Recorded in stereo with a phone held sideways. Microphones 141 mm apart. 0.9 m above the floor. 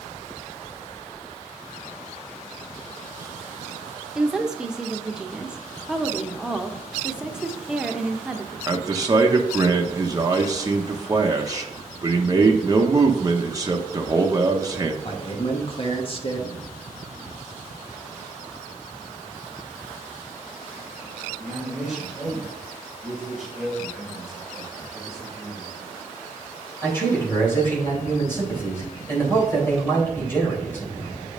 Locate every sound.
4.2 s a woman speaking: 5° right (ahead or behind), 0.9 m
8.7 s a man speaking: 25° right (ahead or behind), 0.9 m
15.0 s a man speaking: 40° left (ahead or behind), 1.4 m
21.4 s a man speaking: centre (ahead or behind), 3.5 m
26.8 s a man speaking: 15° left (ahead or behind), 4 m